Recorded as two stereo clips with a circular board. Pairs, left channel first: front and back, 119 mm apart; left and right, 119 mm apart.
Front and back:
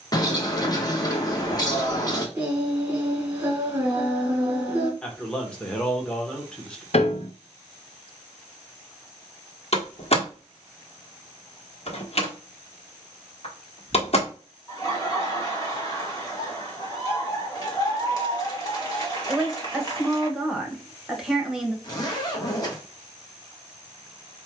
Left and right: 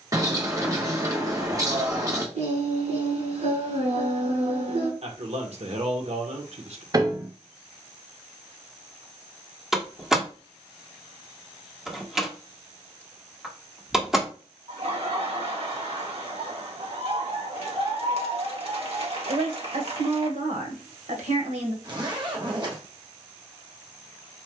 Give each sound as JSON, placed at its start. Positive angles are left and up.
{"t": 0.1, "sound": "a bird", "azimuth_deg": -45, "distance_m": 1.0}
{"t": 2.4, "sound": "singing", "azimuth_deg": -105, "distance_m": 1.5}
{"t": 5.0, "sound": "a man speaking", "azimuth_deg": -80, "distance_m": 1.0}
{"t": 6.9, "sound": "a piano", "azimuth_deg": -30, "distance_m": 0.6}
{"t": 9.7, "sound": "a door slam", "azimuth_deg": -5, "distance_m": 1.1}
{"t": 14.7, "sound": "laughter", "azimuth_deg": -60, "distance_m": 1.6}
{"t": 19.3, "sound": "a woman speaking", "azimuth_deg": -95, "distance_m": 1.2}
{"t": 21.8, "sound": "a zipper", "azimuth_deg": -50, "distance_m": 1.0}